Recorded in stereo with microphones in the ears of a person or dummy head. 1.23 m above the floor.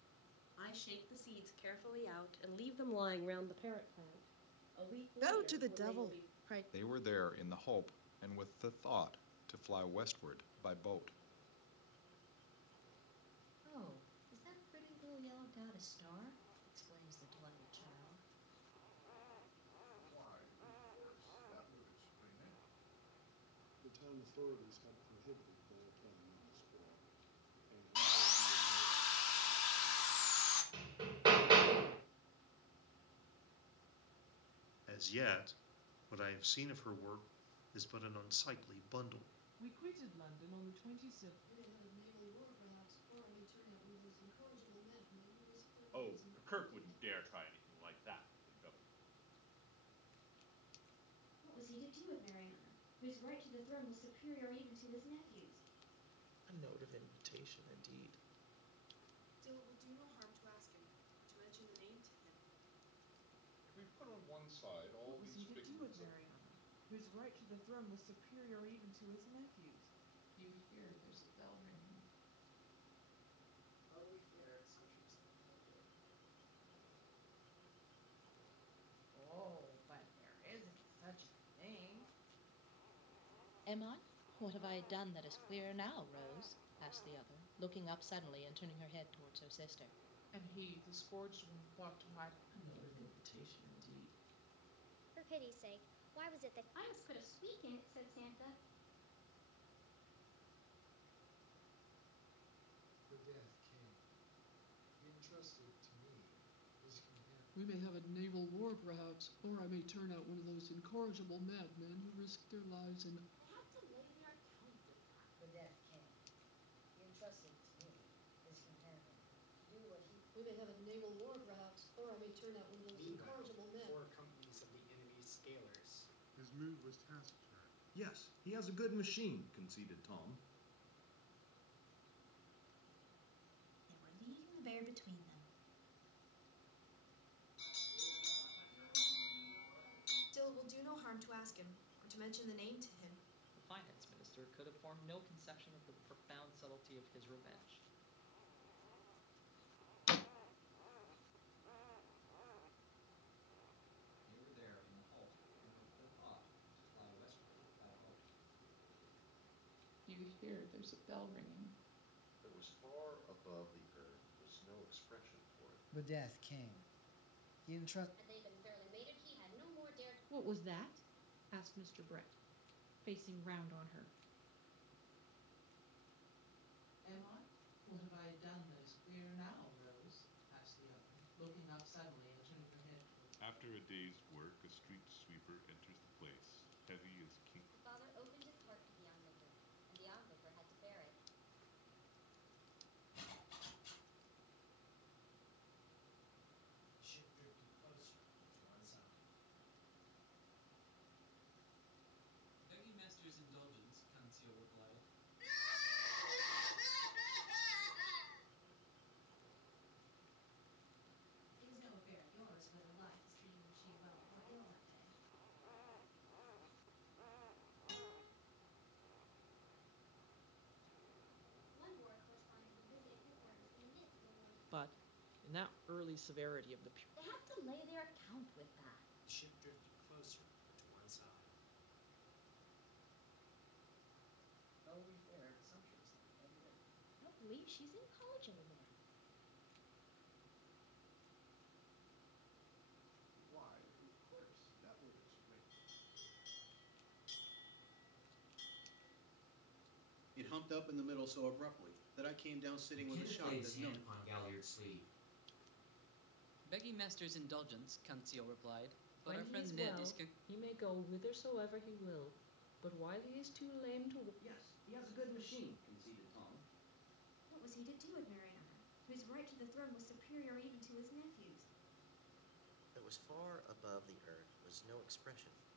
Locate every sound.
0.6 s a woman speaking: 75° left (ahead or behind), 3 m; by 6.2 s 60° right (ahead or behind), 3.5 m
5.2 s a woman speaking: 60° right (ahead or behind), 0.6 m
6.7 s a man speaking: 85° left, 0.6 m
13.6 s a woman speaking: 20° right (ahead or behind), 2.5 m
19.9 s a man speaking: 55° left (ahead or behind), 6 m
23.8 s a man speaking: 80° right, 4 m
27.9 s sawing: 75° left (ahead or behind), 2.0 m
30.7 s hammering: 25° right (ahead or behind), 3.5 m
34.9 s a man speaking: 65° left (ahead or behind), 1.3 m
39.6 s a woman speaking: 60° right (ahead or behind), 1.3 m
41.5 s a woman speaking: 75° left (ahead or behind), 7.5 m
45.9 s a man speaking: 15° right (ahead or behind), 2 m
51.4 s a woman speaking: 50° left (ahead or behind), 6 m
56.5 s a woman speaking: 70° right (ahead or behind), 1.4 m
59.4 s a woman speaking: 60° right (ahead or behind), 3.5 m
63.7 s a man speaking: 5° left (ahead or behind), 5 m
65.1 s a woman speaking: 80° right, 1.6 m
70.4 s a woman speaking: 55° left (ahead or behind), 7.5 m
73.9 s a man speaking: 65° left (ahead or behind), 9.5 m
79.1 s a woman speaking: 10° right (ahead or behind), 2 m
83.7 s a woman speaking: 30° left (ahead or behind), 0.9 m
90.3 s a woman speaking: 15° left (ahead or behind), 2 m
92.5 s a woman speaking: 85° left, 7.5 m
95.2 s a woman speaking: 35° right (ahead or behind), 0.7 m
96.8 s a woman speaking: 75° left (ahead or behind), 2.5 m
103.1 s a man speaking: 75° right (ahead or behind), 4.5 m
107.5 s a woman speaking: 55° left (ahead or behind), 0.8 m
113.4 s a woman speaking: 85° right, 1.8 m
115.4 s a man speaking: 10° right (ahead or behind), 5.5 m
120.3 s a woman speaking: 30° right (ahead or behind), 6.5 m
122.9 s a man speaking: 70° left (ahead or behind), 4 m
126.4 s a man speaking: 80° right, 2.5 m
128.0 s a man speaking: 60° left (ahead or behind), 1.6 m
133.9 s a woman speaking: 80° right, 2.5 m
137.6 s a bell: 85° left, 7 m
140.3 s a woman speaking: 80° left, 2 m
143.6 s a man speaking: centre (ahead or behind), 1.8 m
150.1 s a door slam: 85° left, 0.6 m
154.3 s a man speaking: 65° left (ahead or behind), 8 m
160.1 s a woman speaking: 35° right (ahead or behind), 2 m
162.4 s a man speaking: 15° left (ahead or behind), 4 m
165.9 s a man speaking: 40° left (ahead or behind), 1.0 m
168.2 s a woman speaking: 25° right (ahead or behind), 5.5 m
170.3 s a woman speaking: 40° right (ahead or behind), 1.0 m
177.0 s a woman speaking: 70° left (ahead or behind), 6 m
183.4 s a man speaking: 35° left (ahead or behind), 1.1 m
187.7 s a woman speaking: 25° right (ahead or behind), 4 m
193.1 s a zipper: 60° left (ahead or behind), 6 m
197.0 s a man speaking: 60° left (ahead or behind), 5.5 m
202.6 s a man speaking: 80° left, 9 m
205.4 s crying: 65° left (ahead or behind), 10 m
211.6 s a woman speaking: 70° left (ahead or behind), 6 m
217.9 s a guitar: 55° left (ahead or behind), 9 m
221.7 s a woman speaking: 65° left (ahead or behind), 8.5 m
224.7 s a woman speaking: 30° right (ahead or behind), 0.5 m
227.2 s a woman speaking: 15° left (ahead or behind), 1.4 m
229.2 s a man speaking: 80° left, 3 m
234.8 s a man speaking: 20° right (ahead or behind), 2 m
237.2 s a woman speaking: 45° left (ahead or behind), 1.8 m
243.4 s a man speaking: 70° right (ahead or behind), 1.6 m
245.7 s a bell: 70° left (ahead or behind), 8.5 m
250.4 s a man speaking: 65° right (ahead or behind), 1.8 m
253.0 s a man speaking: 85° left, 4 m
256.6 s a man speaking: 65° right (ahead or behind), 1.1 m
259.3 s a woman speaking: 55° left (ahead or behind), 0.9 m
264.4 s a man speaking: 55° left (ahead or behind), 2.5 m
267.5 s a woman speaking: 85° left, 2 m
272.9 s a man speaking: 65° right (ahead or behind), 1.0 m